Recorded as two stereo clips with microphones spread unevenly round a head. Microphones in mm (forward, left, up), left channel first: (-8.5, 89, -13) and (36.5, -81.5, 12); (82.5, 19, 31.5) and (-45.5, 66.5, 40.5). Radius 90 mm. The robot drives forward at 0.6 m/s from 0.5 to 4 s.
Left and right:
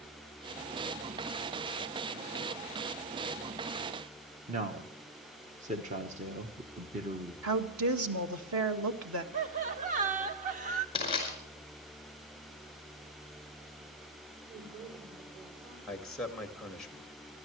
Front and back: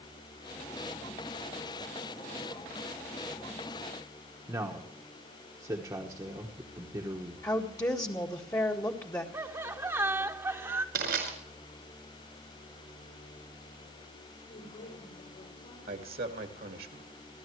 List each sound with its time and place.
4.5 s a man speaking: 130° right, 1.1 m
7.4 s a woman speaking: 90° right, 1.8 m
9.3 s laughter: 125° right, 0.7 m
10.9 s crushing: 170° left, 5 m
14.5 s a woman speaking: 55° right, 5.5 m
15.9 s a man speaking: 165° right, 1.8 m